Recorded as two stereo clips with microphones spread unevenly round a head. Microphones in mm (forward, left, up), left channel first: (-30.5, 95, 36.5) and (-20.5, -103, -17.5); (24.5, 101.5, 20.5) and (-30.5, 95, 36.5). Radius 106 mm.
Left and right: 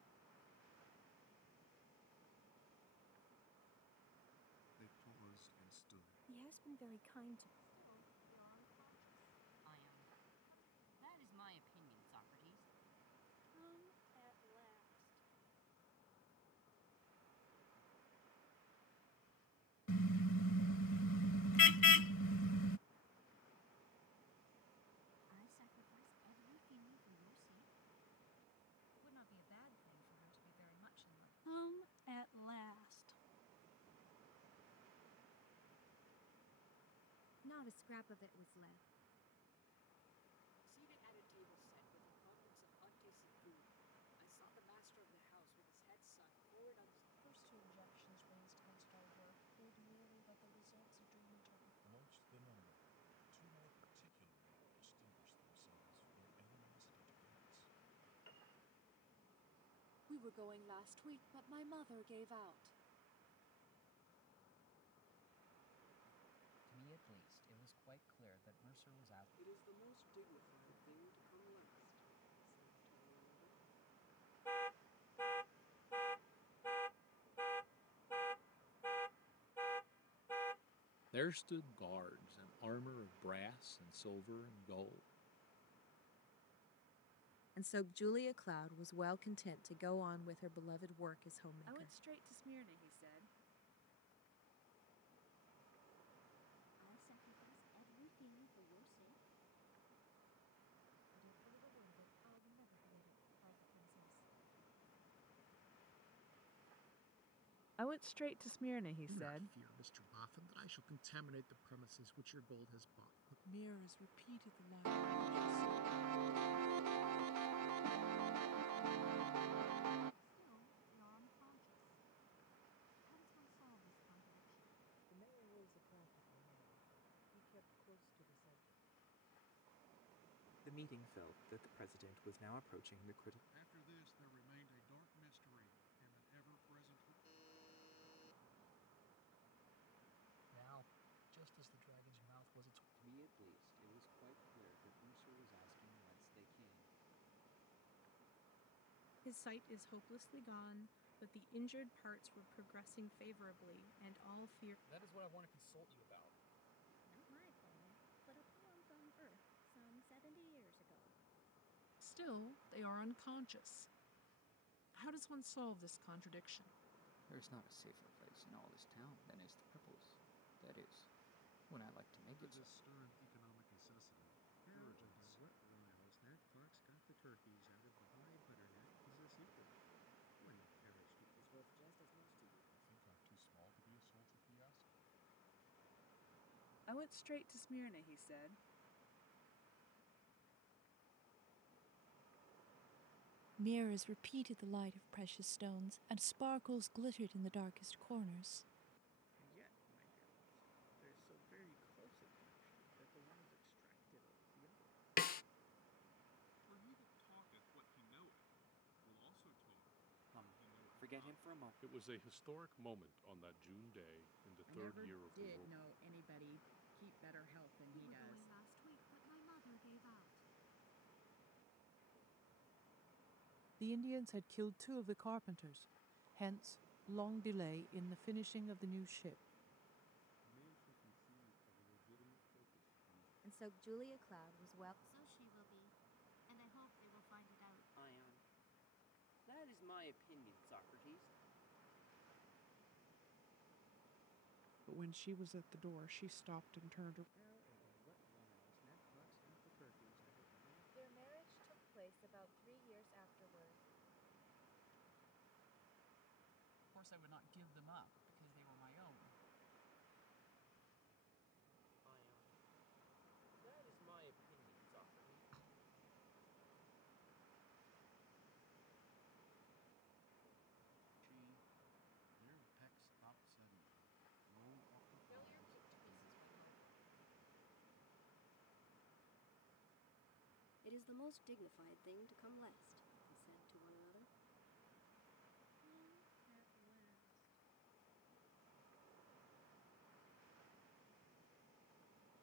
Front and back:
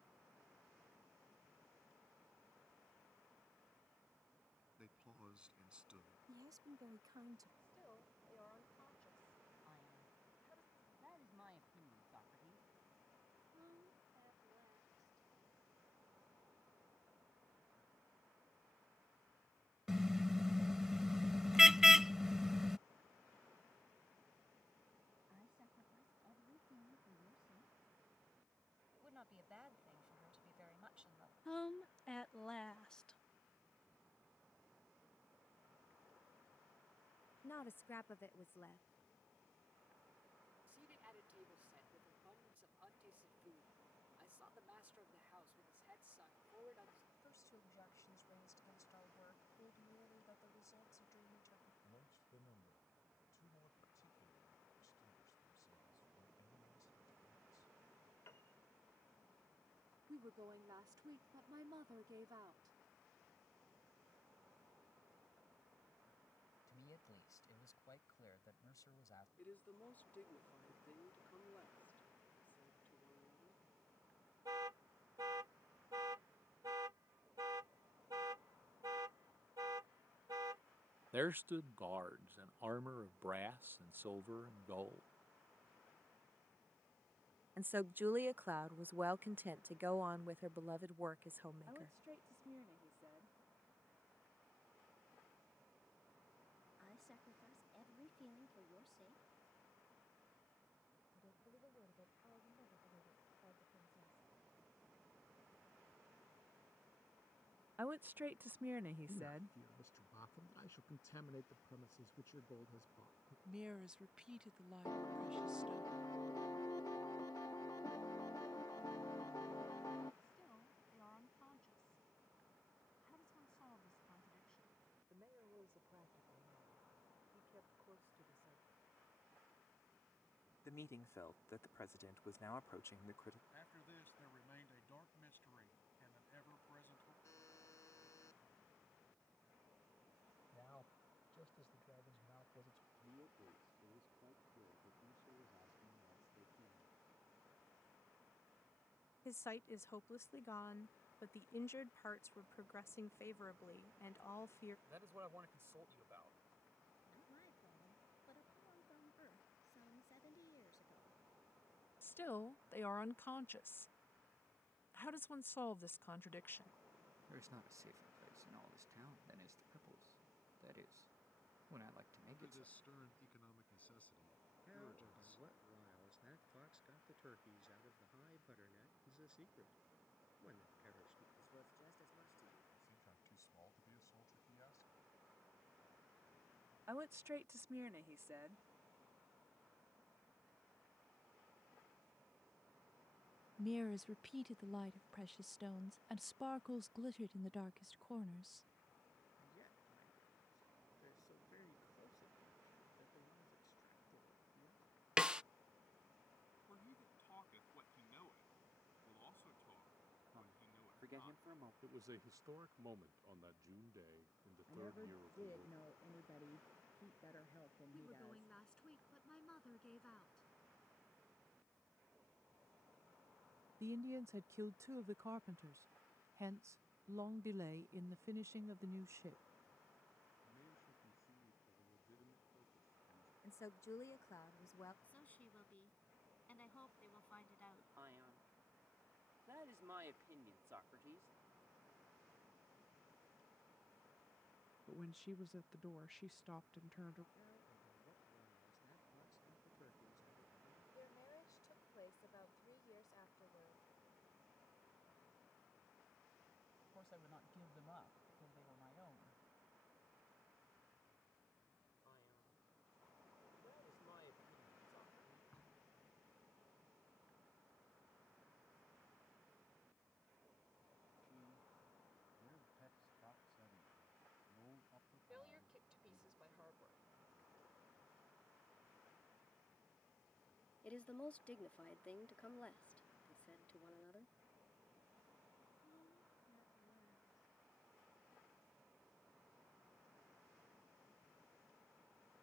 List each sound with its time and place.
4.8 s a man speaking: 115° left
6.3 s a woman speaking: straight behind
7.6 s a woman speaking: 80° left
9.7 s a man speaking: 90° right
13.5 s a woman speaking: 165° right
19.9 s a car horn: 110° left
25.3 s a woman speaking: 90° right
28.9 s a woman speaking: 115° left
31.4 s a woman speaking: 85° left
37.4 s a woman speaking: 50° left
40.7 s a man speaking: 125° left
47.2 s a woman speaking: 30° left
51.8 s a man speaking: 30° right
58.3 s a piano: 45° left
60.1 s a woman speaking: 155° right
66.7 s a man speaking: 20° left
69.4 s a woman speaking: 65° left
74.5 s an alarm: straight behind
81.1 s a man speaking: 130° left
87.6 s a woman speaking: 125° left
91.7 s a woman speaking: 105° right
96.8 s a woman speaking: 95° left
101.1 s a woman speaking: 80° right
107.8 s a woman speaking: 145° right
109.1 s a man speaking: 60° right
113.5 s a woman speaking: 105° left
114.8 s a piano: 70° right
120.2 s a woman speaking: 85° left
125.1 s a woman speaking: 140° left
130.7 s a man speaking: 45° left
133.5 s a man speaking: 60° left
137.2 s a buzzer: 30° left
140.5 s a man speaking: 75° right
142.9 s a man speaking: 120° right
149.2 s a woman speaking: 45° left
154.9 s a man speaking: 145° left
157.1 s a woman speaking: 10° left
162.0 s a woman speaking: 55° left
167.3 s a man speaking: 170° left
172.3 s a man speaking: 70° left
174.7 s a man speaking: 115° left
181.4 s a man speaking: 30° left
182.7 s a man speaking: 30° left
186.9 s a woman speaking: 140° left
193.6 s a woman speaking: 70° right
199.4 s a man speaking: 5° left
205.2 s a snare drum: 95° left
206.7 s a man speaking: 55° left
210.3 s a man speaking: 140° right
211.8 s a man speaking: 160° right
214.7 s a woman speaking: 65° right
217.9 s a woman speaking: 85° left
223.8 s a woman speaking: 140° right
230.4 s a man speaking: 35° left
233.4 s a woman speaking: straight ahead
235.0 s a woman speaking: 70° left
238.0 s a man speaking: 145° left
244.9 s a woman speaking: 70° right
247.3 s a man speaking: 10° left
250.9 s a woman speaking: 10° left
256.9 s a woman speaking: 80° right
262.1 s a man speaking: 15° right
265.5 s knocking: 75° right
271.2 s a man speaking: 80° right
275.3 s a woman speaking: 115° left
280.8 s a woman speaking: 75° left
285.8 s a woman speaking: 35° right